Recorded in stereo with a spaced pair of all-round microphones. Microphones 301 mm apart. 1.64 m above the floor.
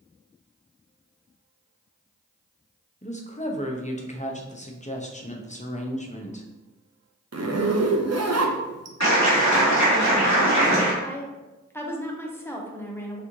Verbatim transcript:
It was clever of you to catch the suggestion of this arrangement. I, I was not myself when I ran away.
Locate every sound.
3.0 s a woman speaking: 25° left (ahead or behind), 0.7 m
7.3 s a zipper: 55° right (ahead or behind), 0.6 m
9.0 s a clap: 60° left (ahead or behind), 1.9 m
11.0 s a woman speaking: 5° left (ahead or behind), 0.8 m